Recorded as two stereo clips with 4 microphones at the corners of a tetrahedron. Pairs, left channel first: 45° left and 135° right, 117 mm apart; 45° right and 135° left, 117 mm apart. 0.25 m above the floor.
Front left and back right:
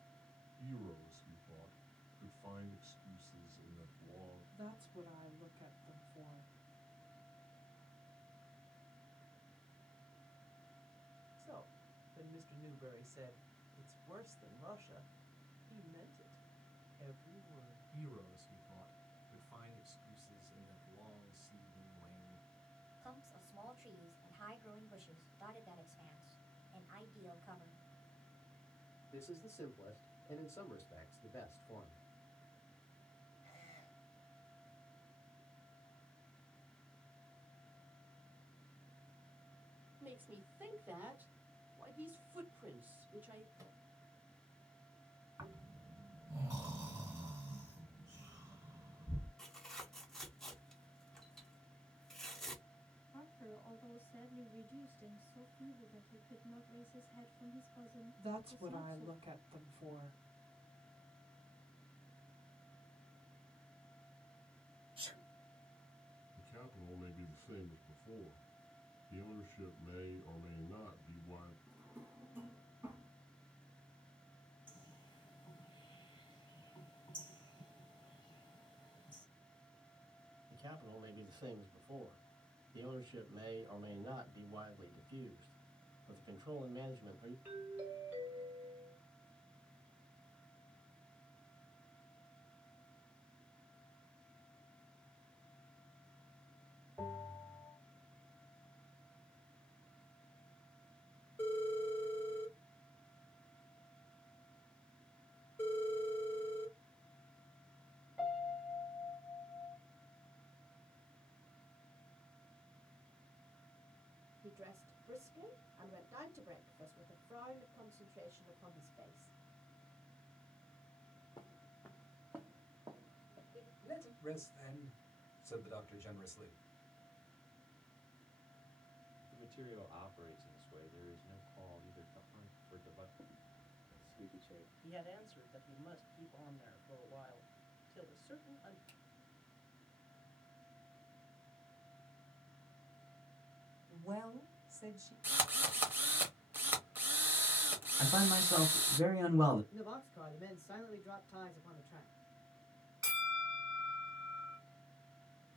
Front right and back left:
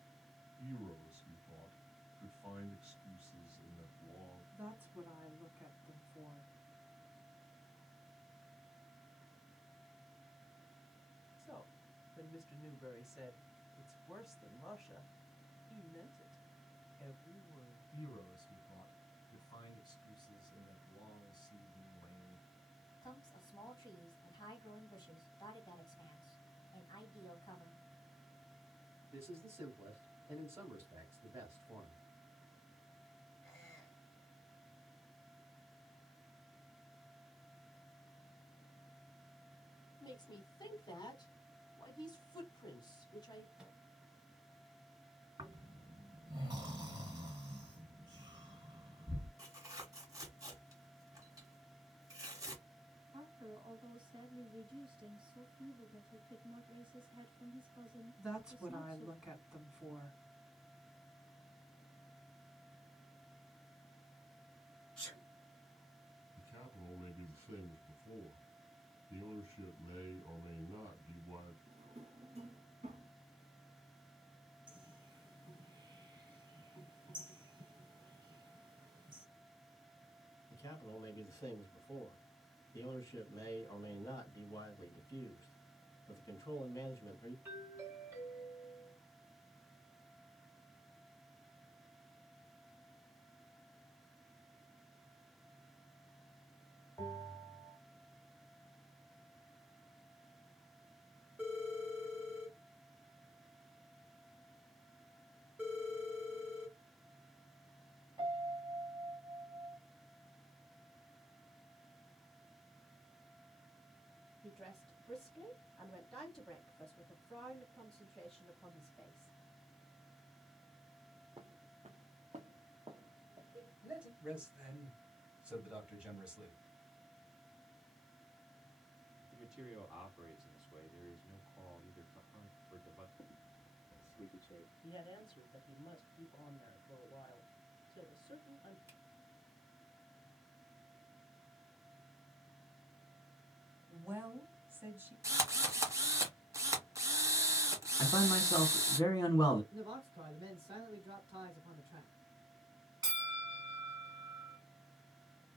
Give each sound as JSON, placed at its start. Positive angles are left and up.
{"t": 0.6, "sound": "a man speaking", "azimuth_deg": -155, "distance_m": 1.2}
{"t": 4.5, "sound": "a woman speaking", "azimuth_deg": -155, "distance_m": 1.4}
{"t": 11.4, "sound": "a woman speaking", "azimuth_deg": -140, "distance_m": 1.0}
{"t": 17.9, "sound": "a man speaking", "azimuth_deg": -45, "distance_m": 1.9}
{"t": 23.0, "sound": "a woman speaking", "azimuth_deg": -50, "distance_m": 1.6}
{"t": 29.1, "sound": "a man speaking", "azimuth_deg": 90, "distance_m": 1.0}
{"t": 33.4, "sound": "a squeak", "azimuth_deg": -125, "distance_m": 1.7}
{"t": 40.0, "sound": "a woman speaking", "azimuth_deg": -65, "distance_m": 1.1}
{"t": 43.6, "sound": "a microwave", "azimuth_deg": -150, "distance_m": 0.9}
{"t": 45.4, "sound": "snoring", "azimuth_deg": 170, "distance_m": 2.5}
{"t": 49.4, "sound": "tearing paper", "azimuth_deg": 130, "distance_m": 1.1}
{"t": 53.1, "sound": "a woman speaking", "azimuth_deg": 115, "distance_m": 1.3}
{"t": 58.2, "sound": "a woman speaking", "azimuth_deg": -145, "distance_m": 1.5}
{"t": 65.0, "sound": "a sneeze", "azimuth_deg": -125, "distance_m": 2.0}
{"t": 66.4, "sound": "a man speaking", "azimuth_deg": 95, "distance_m": 1.8}
{"t": 71.7, "sound": "a drawer", "azimuth_deg": 155, "distance_m": 1.4}
{"t": 74.7, "sound": "a bird", "azimuth_deg": 90, "distance_m": 1.1}
{"t": 80.5, "sound": "a man speaking", "azimuth_deg": -95, "distance_m": 1.5}
{"t": 87.5, "sound": "a doorbell", "azimuth_deg": 175, "distance_m": 1.8}
{"t": 97.0, "sound": "a bell", "azimuth_deg": -65, "distance_m": 1.7}
{"t": 101.4, "sound": "a phone ringing", "azimuth_deg": 90, "distance_m": 0.9}
{"t": 108.2, "sound": "a piano", "azimuth_deg": 145, "distance_m": 1.3}
{"t": 114.4, "sound": "a woman speaking", "azimuth_deg": -125, "distance_m": 1.0}
{"t": 121.4, "sound": "footsteps", "azimuth_deg": 95, "distance_m": 0.8}
{"t": 123.8, "sound": "a man speaking", "azimuth_deg": 70, "distance_m": 1.2}
{"t": 129.2, "sound": "a man speaking", "azimuth_deg": -140, "distance_m": 1.5}
{"t": 133.2, "sound": "a squeak", "azimuth_deg": -100, "distance_m": 1.0}
{"t": 134.8, "sound": "a woman speaking", "azimuth_deg": -40, "distance_m": 1.3}
{"t": 138.9, "sound": "a finger snap", "azimuth_deg": -170, "distance_m": 1.8}
{"t": 143.9, "sound": "a woman speaking", "azimuth_deg": -170, "distance_m": 1.3}
{"t": 145.2, "sound": "a drill", "azimuth_deg": 165, "distance_m": 0.8}
{"t": 148.0, "sound": "a man speaking", "azimuth_deg": -85, "distance_m": 1.7}
{"t": 149.7, "sound": "a man speaking", "azimuth_deg": 115, "distance_m": 1.1}
{"t": 153.0, "sound": "a bell", "azimuth_deg": 175, "distance_m": 1.1}